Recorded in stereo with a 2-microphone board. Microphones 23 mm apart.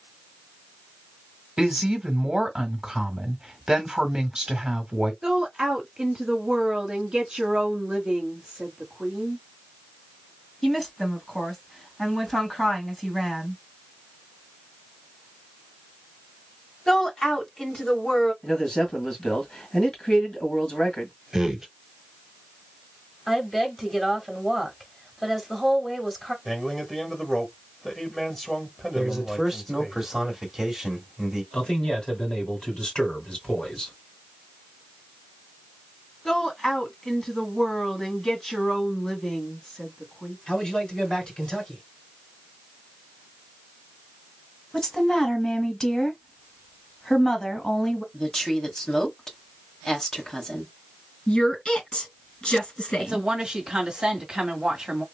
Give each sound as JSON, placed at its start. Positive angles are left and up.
{"t": 1.6, "sound": "a woman speaking", "side_deg": -25, "distance_m": 1.2}
{"t": 5.2, "sound": "a woman speaking", "side_deg": -40, "distance_m": 1.3}
{"t": 10.6, "sound": "a woman speaking", "side_deg": 10, "distance_m": 2.0}
{"t": 16.9, "sound": "a woman speaking", "side_deg": 30, "distance_m": 1.7}
{"t": 18.4, "sound": "a man speaking", "side_deg": 45, "distance_m": 1.8}
{"t": 21.3, "sound": "a man speaking", "side_deg": -20, "distance_m": 1.0}
{"t": 23.3, "sound": "a woman speaking", "side_deg": 10, "distance_m": 1.3}
{"t": 26.4, "sound": "a man speaking", "side_deg": 15, "distance_m": 1.1}
{"t": 28.9, "sound": "a man speaking", "side_deg": -15, "distance_m": 1.5}
{"t": 31.5, "sound": "a man speaking", "side_deg": 40, "distance_m": 2.0}
{"t": 36.2, "sound": "a woman speaking", "side_deg": 20, "distance_m": 2.0}
{"t": 40.5, "sound": "a man speaking", "side_deg": 35, "distance_m": 2.0}
{"t": 44.7, "sound": "a woman speaking", "side_deg": 30, "distance_m": 1.2}
{"t": 48.1, "sound": "a woman speaking", "side_deg": 25, "distance_m": 1.3}
{"t": 51.3, "sound": "a woman speaking", "side_deg": 50, "distance_m": 2.5}
{"t": 53.0, "sound": "a woman speaking", "side_deg": -30, "distance_m": 1.2}